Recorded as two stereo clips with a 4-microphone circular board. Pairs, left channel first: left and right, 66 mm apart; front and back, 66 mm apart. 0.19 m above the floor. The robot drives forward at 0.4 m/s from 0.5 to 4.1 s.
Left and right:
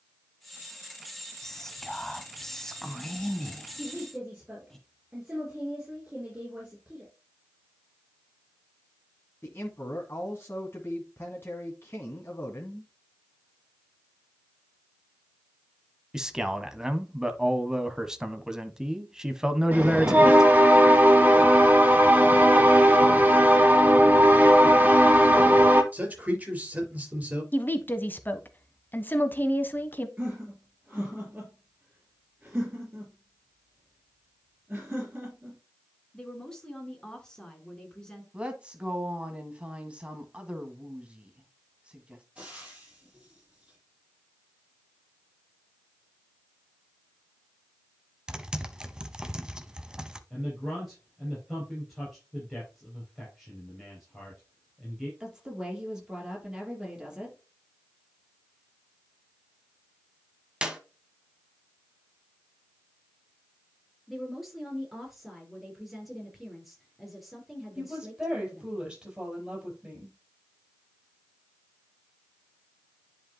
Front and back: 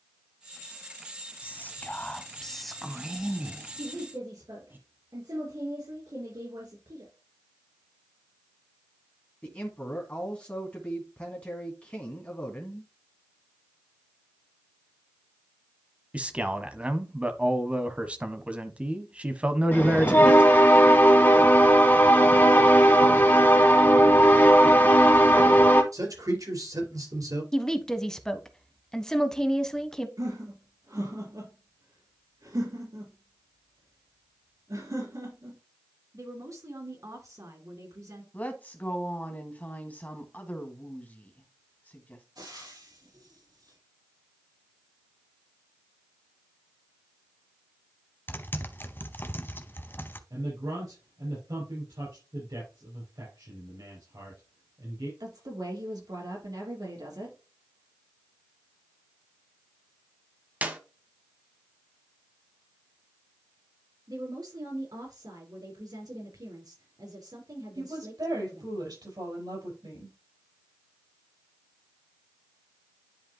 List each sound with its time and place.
1.4 s whispering: 10° left, 1.1 m; by 4.8 s 170° left, 1.1 m
3.8 s a woman speaking: 165° right, 4 m
9.4 s a man speaking: 60° left, 1.7 m
16.1 s a man speaking: 155° right, 1.1 m
19.7 s a bell: 45° right, 1.8 m
25.9 s a man speaking: 160° right, 4.5 m
27.5 s a woman speaking: 75° left, 1.1 m
30.2 s laughter: 165° right, 4 m
36.1 s a woman speaking: 165° left, 2.5 m
38.3 s a woman speaking: 35° right, 1.6 m
42.4 s frying: 165° right, 4.5 m
48.3 s typing on a keyboard: 20° right, 0.9 m
50.3 s a man speaking: straight behind, 5 m
55.2 s a woman speaking: 170° right, 4.5 m
60.6 s a clap: 150° right, 1.4 m
64.1 s a woman speaking: straight behind, 4 m
67.8 s a woman speaking: 170° right, 6.5 m